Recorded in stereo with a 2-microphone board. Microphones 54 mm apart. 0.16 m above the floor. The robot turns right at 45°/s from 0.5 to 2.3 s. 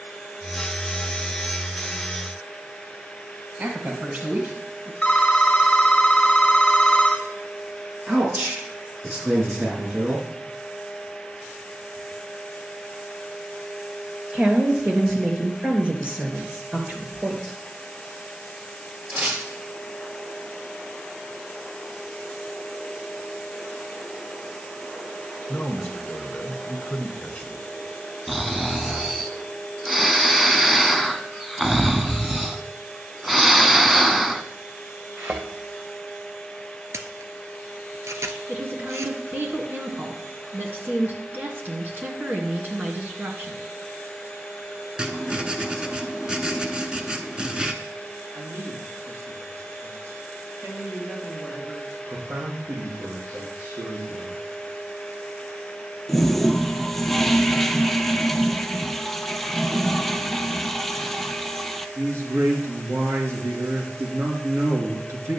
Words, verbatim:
Africa first of the week. Ouch! Exclaims the snapping turtle. Carol is given to making friends of the servants up to a point. No, Mister Gotobed, we couldn't catch you. It was a kind of fatal impulse that seemed destined to hurry me to my destruction. Profound pity for such storytelling. These great and wise of the earth did not know what to think.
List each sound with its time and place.
3.6 s a man speaking: 35° right (ahead or behind), 3.5 m
5.0 s a phone ringing: 20° left (ahead or behind), 0.9 m
8.1 s a man speaking: 30° right (ahead or behind), 5 m
14.3 s a woman speaking: 25° right (ahead or behind), 3 m
19.1 s tearing paper: 45° right (ahead or behind), 2.5 m
25.5 s a man speaking: 25° left (ahead or behind), 1.7 m
28.3 s snoring: 5° right (ahead or behind), 0.6 m
35.2 s a thud: 35° right (ahead or behind), 3 m
36.9 s a camera shutter: 70° right (ahead or behind), 0.8 m
38.5 s a woman speaking: 40° right (ahead or behind), 1.8 m
45.0 s writing: 15° right (ahead or behind), 0.8 m
48.3 s a man speaking: 55° right (ahead or behind), 3.5 m
52.1 s a man speaking: 70° right (ahead or behind), 3.5 m
56.1 s a toilet flushing: 5° left (ahead or behind), 0.6 m
62.0 s a man speaking: 55° right (ahead or behind), 3 m